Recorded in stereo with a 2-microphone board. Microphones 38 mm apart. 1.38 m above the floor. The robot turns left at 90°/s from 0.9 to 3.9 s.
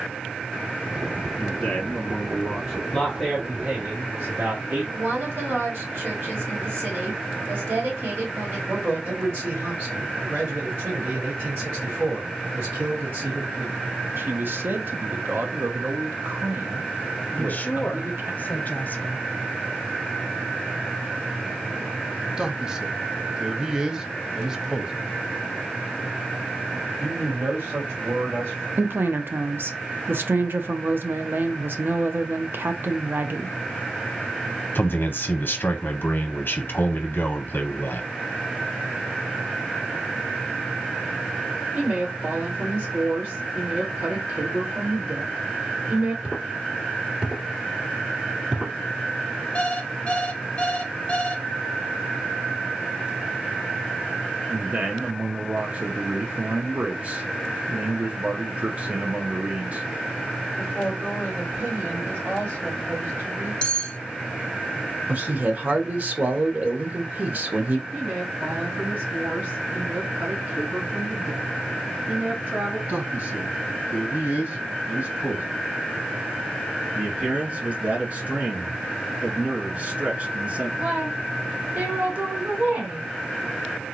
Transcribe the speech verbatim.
He's dead. I'm going to watch it. Lafayette and Pagan. It's about eight. One of the large churches in the city was dedicated by the Corporal Edward C. Hobson, a graduate of Trinity in eighteen sixty-four, was killed at Cedar Creek. She was said to be the daughter of an old crane. I'm sure, said Jasper. Donkey said, there he is, and he's posing. You knew no such word as... In plainer terms, the stranger from Rosemary Lane was no other than Captain Ragged. Something had seemed to strike my brain when she told me to go and play roulette. He may have fallen from his horse. He may have cut a cable from the deck. He may have... And then, among the rocks of the reef line breaks. The English body drifts in among the reeds. The foregoing opinion is also opposed to reef. He had hardly swallowed a liquor piece when he... He may have fallen from his horse. He may have cut a cable from the deck. He may have traveled... Donkey said, there he is, and he's posing. The appearance was that of strain, of nerves stretched in some... Why, they are all going away.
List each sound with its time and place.
1.4 s a man speaking: 105° left, 2.5 m; by 2.8 s 25° right, 2.5 m
2.9 s a man speaking: 20° left, 1.4 m; by 4.8 s 70° right, 1.4 m
4.9 s a woman speaking: 80° right, 3 m
8.7 s a man speaking: 90° right, 2.5 m
14.2 s a man speaking: 70° right (ahead or behind), 0.8 m
17.3 s a woman speaking: 50° left (ahead or behind), 0.6 m
22.4 s a man speaking: 15° right (ahead or behind), 0.7 m
27.0 s a man speaking: 85° right, 2 m
28.8 s a woman speaking: 70° right (ahead or behind), 0.6 m
34.8 s a man speaking: 65° left (ahead or behind), 0.8 m
41.7 s a woman speaking: 80° right, 2.5 m
46.2 s footsteps: 25° right (ahead or behind), 1.4 m; by 48.7 s 30° right (ahead or behind), 2.0 m
49.5 s an alarm clock: 30° left (ahead or behind), 0.7 m
54.5 s a man speaking: 40° right (ahead or behind), 0.6 m
60.6 s a woman speaking: 75° right (ahead or behind), 3 m
63.6 s cutlery clinking: 25° left (ahead or behind), 0.6 m
65.1 s a man speaking: 45° right (ahead or behind), 0.9 m
67.9 s a woman speaking: 55° right (ahead or behind), 2.5 m
72.9 s a man speaking: 50° right (ahead or behind), 1.7 m
77.0 s a man speaking: 45° right (ahead or behind), 2.0 m
80.8 s a woman speaking: 45° right (ahead or behind), 1.7 m